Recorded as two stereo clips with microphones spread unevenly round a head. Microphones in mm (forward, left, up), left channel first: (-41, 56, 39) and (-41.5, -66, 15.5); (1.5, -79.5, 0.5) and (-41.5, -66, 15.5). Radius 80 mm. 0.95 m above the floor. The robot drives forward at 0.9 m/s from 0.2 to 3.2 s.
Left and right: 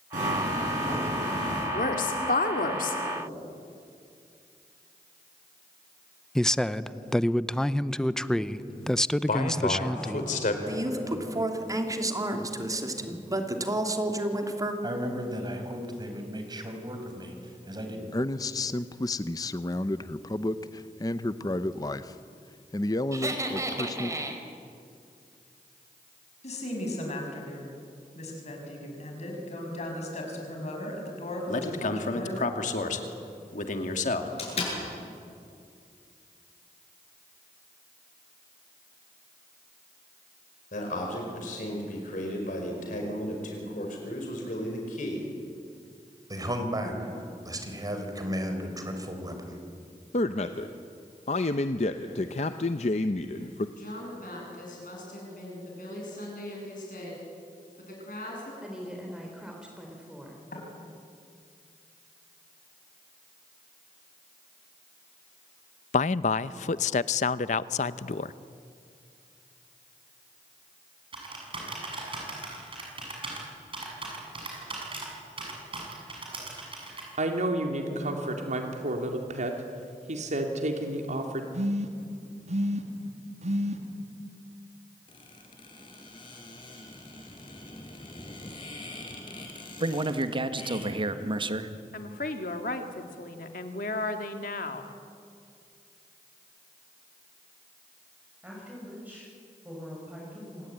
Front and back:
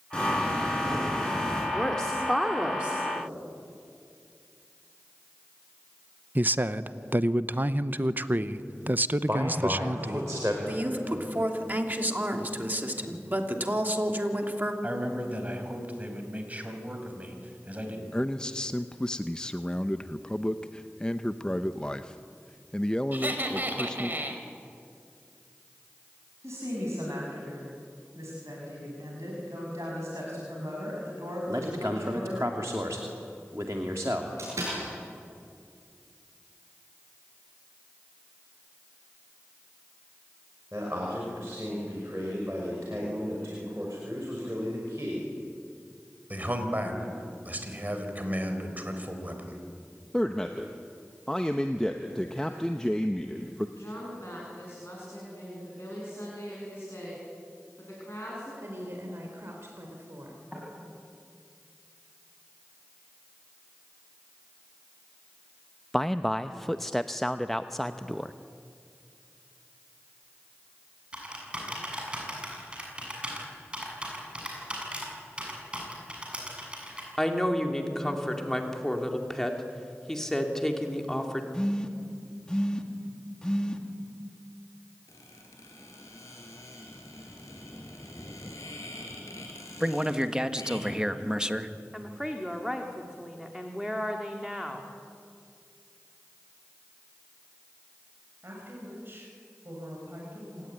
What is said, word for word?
Worse, far worse. He said that he would tie him to a tree that stood against the shanty. The youth put forth anxious arms to assist him, but the tall soldier went firm. I remembered that I hoped they would make short work of me, as I did. Earnest simplicity surrounded her public and her private life, and the element of personal... To see me some afternoon, Missus Bentley demanded, go down the steps to her mother at the door. Let it come from its proper source, within yourself. That object, which seemed to be created by the entanglement of two corkscrews, was really the key. They hung back, lest he have at command a dreadful weapon. Third method. I am indebted to Captain J. Meaden for... John Baptist must have been the Billy Sunday of his day, but the crowds of Anita and I crouched by the floor. By and by, footsteps sounded outside the door. I know you need comfort, my poor little pet, he said, taking the offered... Bring one of your gadgets over here, Mercer. I'm afraid you are right, said Selena. And where are they now? After which, over a pint of wine.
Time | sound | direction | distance
0.1 | a hiss | 85° right | 9.5 m
1.7 | a woman speaking | 60° left | 3 m
6.3 | a man speaking | 170° right | 0.7 m
9.3 | a man speaking | 100° left | 3.5 m
10.7 | a man speaking | 145° right | 3 m
14.8 | a man speaking | 145° right | 5 m
18.1 | a man speaking | 30° left | 0.8 m
23.1 | laughter | 155° right | 5 m
26.4 | a woman speaking | 115° left | 6.5 m
31.5 | a man speaking | 100° left | 2.5 m
34.4 | a door slam | 120° left | 9.5 m
40.7 | a man speaking | 95° left | 5 m
46.3 | a man speaking | 150° right | 4.5 m
50.1 | a man speaking | 55° left | 0.8 m
53.8 | a woman speaking | 55° left | 8 m
58.6 | a woman speaking | 175° right | 3.5 m
60.5 | knocking | 85° left | 6 m
65.9 | a man speaking | 60° left | 0.6 m
71.1 | typing on a keyboard | 135° right | 7 m
77.2 | a woman speaking | 95° right | 2.5 m
81.5 | a phone buzzing | 85° right | 2 m
85.1 | a squeak | 35° left | 2.5 m
89.8 | a man speaking | 115° right | 1.7 m
91.9 | a woman speaking | 75° left | 2 m
98.4 | a woman speaking | 165° right | 6.5 m